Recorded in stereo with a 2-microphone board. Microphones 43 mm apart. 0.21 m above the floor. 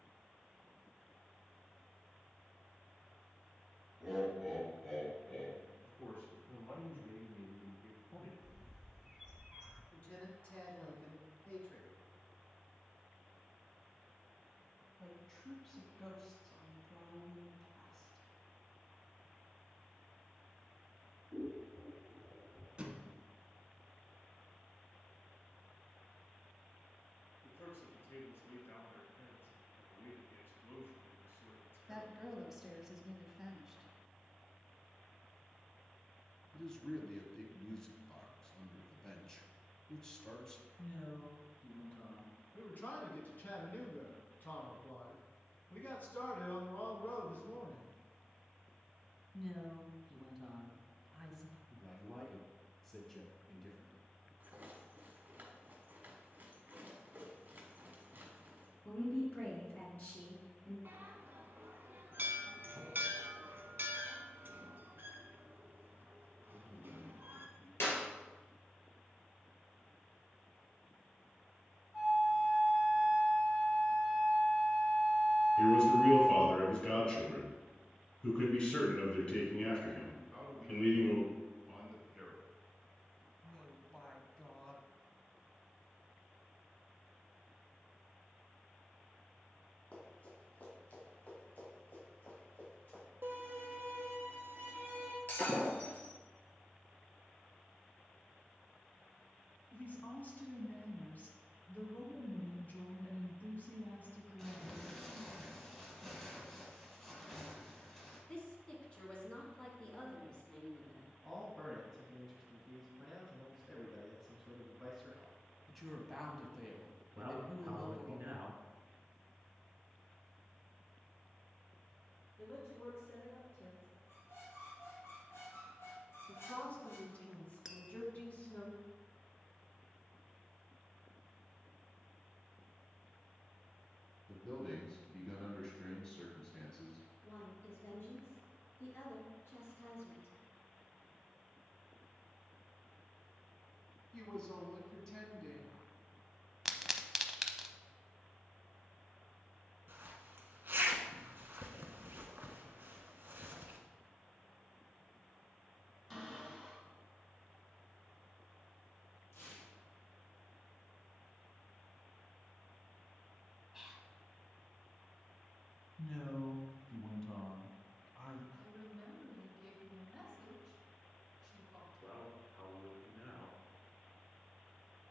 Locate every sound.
4.0 s laughter: 10° right (ahead or behind), 1.8 m; by 5.5 s 25° left (ahead or behind), 3 m
5.8 s a man speaking: 50° left (ahead or behind), 2.5 m
8.4 s a bird: 5° right (ahead or behind), 1.9 m
9.9 s a man speaking: 35° left (ahead or behind), 3.5 m
15.0 s a woman speaking: 5° left (ahead or behind), 1.7 m
21.3 s scissors: 25° right (ahead or behind), 1.9 m
22.8 s a thud: 30° right (ahead or behind), 0.7 m
27.4 s a man speaking: 65° left (ahead or behind), 2.5 m
31.9 s a woman speaking: 10° right (ahead or behind), 1.1 m
36.5 s a man speaking: 15° left (ahead or behind), 1.0 m
40.8 s a man speaking: 35° left (ahead or behind), 2.5 m
42.5 s a man speaking: 45° left (ahead or behind), 1.9 m
49.3 s a man speaking: centre (ahead or behind), 1.3 m
51.7 s a man speaking: 5° left (ahead or behind), 1.0 m
54.4 s a rattle: 40° right (ahead or behind), 1.4 m
58.9 s a woman speaking: 45° left (ahead or behind), 2.5 m
60.9 s a bell: 55° right (ahead or behind), 0.7 m
66.5 s a man speaking: 40° left (ahead or behind), 1.9 m
67.8 s a clap: 75° left (ahead or behind), 3 m
71.9 s a flute: 10° left (ahead or behind), 2 m
75.6 s a man speaking: 25° left (ahead or behind), 3 m
80.2 s a man speaking: centre (ahead or behind), 2.0 m
83.4 s a woman speaking: 20° left (ahead or behind), 1.2 m
89.9 s running footsteps: 35° left (ahead or behind), 3 m; by 93.0 s 50° left (ahead or behind), 5 m
93.2 s a violin: 60° right (ahead or behind), 1.2 m
95.3 s breaking glass: 50° left (ahead or behind), 1.5 m
99.7 s a woman speaking: 45° left (ahead or behind), 1.8 m
104.4 s crumpling: 5° left (ahead or behind), 2.5 m
108.3 s a woman speaking: 25° left (ahead or behind), 1.9 m
111.2 s a man speaking: 10° right (ahead or behind), 2 m
115.7 s a woman speaking: centre (ahead or behind), 1.4 m
117.2 s a man speaking: 45° right (ahead or behind), 2 m
122.4 s a woman speaking: 60° left (ahead or behind), 2.5 m
124.1 s a squeak: 80° left, 2 m
126.3 s a woman speaking: 35° left (ahead or behind), 2.0 m
127.7 s tapping: 10° right (ahead or behind), 0.8 m
134.3 s a man speaking: 20° left (ahead or behind), 1.3 m
137.2 s a woman speaking: 70° left (ahead or behind), 3 m
144.1 s a woman speaking: 15° left (ahead or behind), 2 m
146.7 s a pop: 5° right (ahead or behind), 0.5 m
149.9 s a zipper: 55° right (ahead or behind), 0.9 m
156.1 s a cupboard door: 5° left (ahead or behind), 1.7 m
159.3 s tearing paper: 70° left (ahead or behind), 3 m
163.7 s whispering: 5° right (ahead or behind), 1.1 m
166.0 s a man speaking: 20° left (ahead or behind), 1.1 m
168.5 s a woman speaking: 10° left (ahead or behind), 2 m
172.0 s a man speaking: 15° left (ahead or behind), 2.0 m